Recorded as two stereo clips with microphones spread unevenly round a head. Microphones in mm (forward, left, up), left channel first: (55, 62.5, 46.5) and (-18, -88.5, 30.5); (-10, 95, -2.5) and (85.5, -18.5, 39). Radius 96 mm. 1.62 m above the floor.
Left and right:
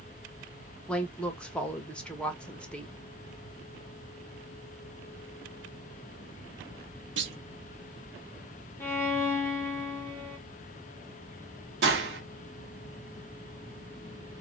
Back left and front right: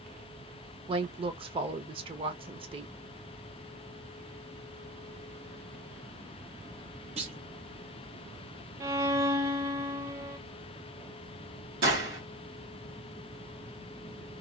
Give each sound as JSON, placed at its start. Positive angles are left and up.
{"t": 0.9, "sound": "a woman speaking", "azimuth_deg": -15, "distance_m": 0.8}
{"t": 7.2, "sound": "a clunk", "azimuth_deg": -115, "distance_m": 0.8}
{"t": 8.8, "sound": "a violin", "azimuth_deg": -5, "distance_m": 0.8}
{"t": 11.8, "sound": "a gunshot", "azimuth_deg": -90, "distance_m": 1.8}